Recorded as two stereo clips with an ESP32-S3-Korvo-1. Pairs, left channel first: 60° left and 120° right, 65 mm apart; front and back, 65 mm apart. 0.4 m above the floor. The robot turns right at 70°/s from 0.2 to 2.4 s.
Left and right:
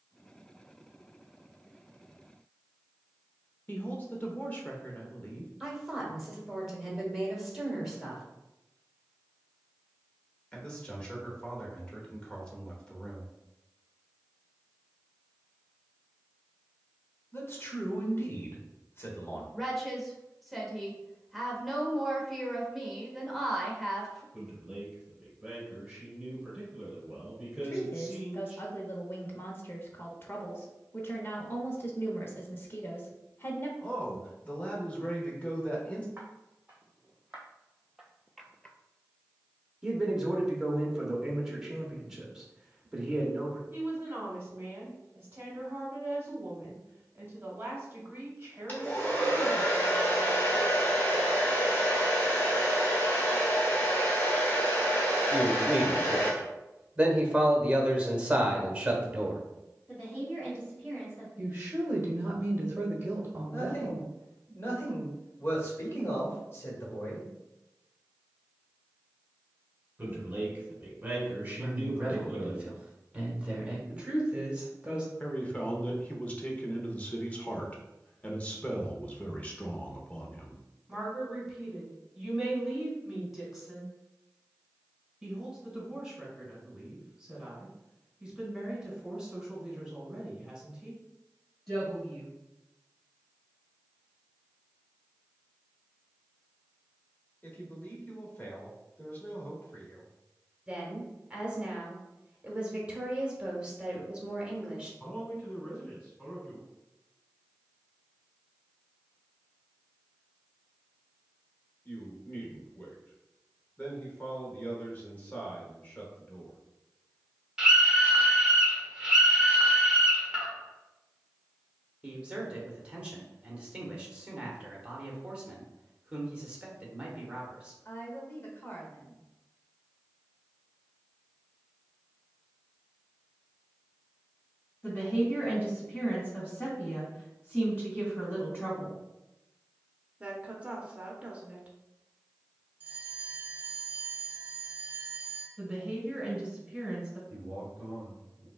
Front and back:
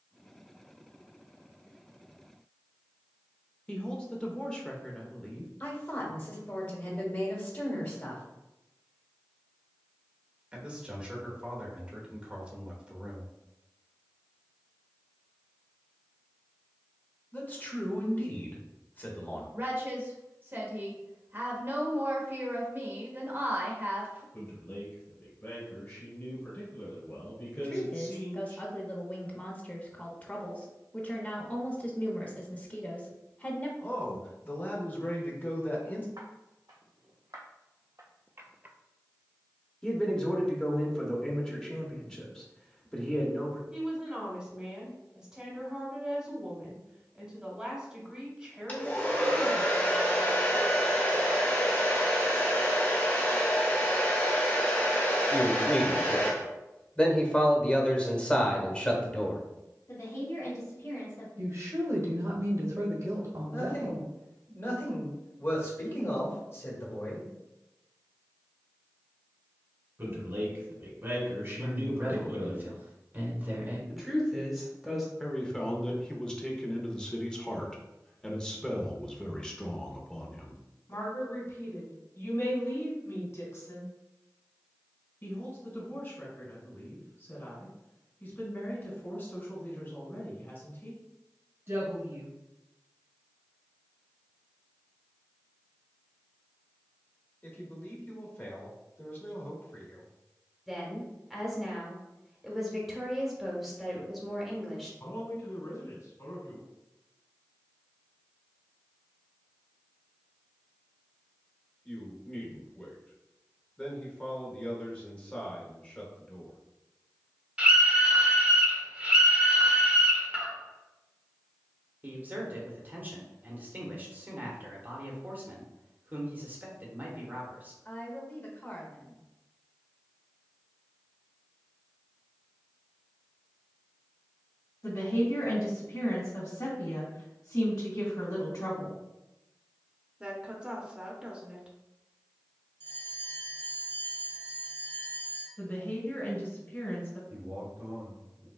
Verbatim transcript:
I thought Missus Thornton had been made of sterner stuff. "Wretches," said he, "have no more fear of me than I have c—" The truth is, those ugly little winged monsters called Troubles, which are now almost as numerous as mosquitoes, had never. Oh, the lad was ready to go that in. He had been exhorted to go in for the amateur championships, but he had no. He was an honest man, as tender-hearted as a woman, and to the last degree charitable and devoted. You need my help." Then he followed the others inside and shut the door. The behavior and disappearance of. You surely do not mean to throw the guilt on Nothing, Belle. Nothing worth speaking of, said the boy. Gunter Lake, the big banker, she knew particularly. And their egg. The truth is, those. Harry found that he was taken into the city's heart, and its spell was very strong upon him. Margaret repeated, "You may leave me, Dixon." "He holds the divorce record, I believe," said I. "He's been married to four social leaders already, hasn't he?" W. If you believe you will fail, there is no hope for you. Then, as now, it was Victoria's boast that it was more English. Follow me to her residence, all of you. You needn't wait. Then he followed the others inside and shut the door. He observed it with attention, and distinguished soon after a body of horsemen, whom he suspected might be robbers. I will leave a car, then. The behavior and disappearance of Sepia seemed to give her little trouble. That cuts us out, doesn't it? The behavior and disappearance of. He walked on,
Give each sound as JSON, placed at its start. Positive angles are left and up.
{"t": 3.7, "sound": "a woman speaking", "azimuth_deg": 65, "distance_m": 0.8}
{"t": 5.6, "sound": "a woman speaking", "azimuth_deg": -35, "distance_m": 1.5}
{"t": 10.5, "sound": "a man speaking", "azimuth_deg": 125, "distance_m": 1.1}
{"t": 17.3, "sound": "a man speaking", "azimuth_deg": 45, "distance_m": 1.0}
{"t": 19.5, "sound": "a woman speaking", "azimuth_deg": 150, "distance_m": 1.0}
{"t": 24.3, "sound": "a man speaking", "azimuth_deg": -55, "distance_m": 1.9}
{"t": 27.6, "sound": "a woman speaking", "azimuth_deg": 50, "distance_m": 0.9}
{"t": 33.8, "sound": "a man speaking", "azimuth_deg": 10, "distance_m": 1.0}
{"t": 36.2, "sound": "footsteps", "azimuth_deg": 175, "distance_m": 1.7}
{"t": 39.8, "sound": "a man speaking", "azimuth_deg": -60, "distance_m": 0.9}
{"t": 43.7, "sound": "a woman speaking", "azimuth_deg": -105, "distance_m": 1.3}
{"t": 48.7, "sound": "a hair dryer", "azimuth_deg": 40, "distance_m": 1.2}
{"t": 55.3, "sound": "a man speaking", "azimuth_deg": -65, "distance_m": 1.0}
{"t": 59.9, "sound": "a woman speaking", "azimuth_deg": -5, "distance_m": 2.0}
{"t": 61.4, "sound": "a woman speaking", "azimuth_deg": 180, "distance_m": 1.4}
{"t": 63.5, "sound": "a man speaking", "azimuth_deg": 30, "distance_m": 1.6}
{"t": 70.0, "sound": "a man speaking", "azimuth_deg": -160, "distance_m": 1.7}
{"t": 71.6, "sound": "a man speaking", "azimuth_deg": -170, "distance_m": 1.4}
{"t": 73.9, "sound": "a woman speaking", "azimuth_deg": -95, "distance_m": 1.4}
{"t": 75.2, "sound": "a man speaking", "azimuth_deg": 60, "distance_m": 0.8}
{"t": 80.9, "sound": "a woman speaking", "azimuth_deg": -35, "distance_m": 2.0}
{"t": 85.2, "sound": "a woman speaking", "azimuth_deg": -40, "distance_m": 2.0}
{"t": 91.7, "sound": "a woman speaking", "azimuth_deg": 145, "distance_m": 1.7}
{"t": 97.4, "sound": "a man speaking", "azimuth_deg": 25, "distance_m": 1.4}
{"t": 100.7, "sound": "a woman speaking", "azimuth_deg": -100, "distance_m": 1.3}
{"t": 105.0, "sound": "a man speaking", "azimuth_deg": -15, "distance_m": 2.0}
{"t": 111.8, "sound": "a man speaking", "azimuth_deg": 45, "distance_m": 1.2}
{"t": 117.6, "sound": "a scream", "azimuth_deg": -165, "distance_m": 1.1}
{"t": 122.0, "sound": "a man speaking", "azimuth_deg": -170, "distance_m": 1.1}
{"t": 127.8, "sound": "a woman speaking", "azimuth_deg": 40, "distance_m": 1.1}
{"t": 134.8, "sound": "a woman speaking", "azimuth_deg": 10, "distance_m": 2.0}
{"t": 140.2, "sound": "a woman speaking", "azimuth_deg": -135, "distance_m": 0.8}
{"t": 142.8, "sound": "a bell", "azimuth_deg": -50, "distance_m": 1.3}
{"t": 145.6, "sound": "a woman speaking", "azimuth_deg": -50, "distance_m": 1.9}
{"t": 147.3, "sound": "a man speaking", "azimuth_deg": -175, "distance_m": 1.0}